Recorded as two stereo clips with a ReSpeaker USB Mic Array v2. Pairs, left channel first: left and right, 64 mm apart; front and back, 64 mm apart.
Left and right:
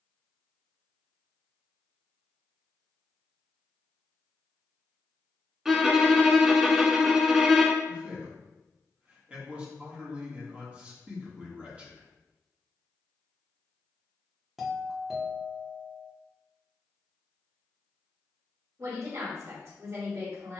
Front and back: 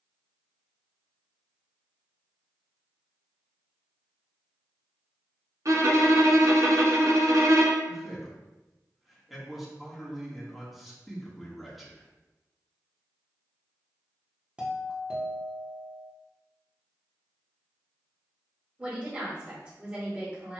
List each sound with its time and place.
5.7 s a violin: 170° right, 0.8 m
7.9 s a man speaking: 95° right, 1.3 m
14.6 s a doorbell: 170° right, 1.1 m
18.8 s a woman speaking: 125° right, 1.6 m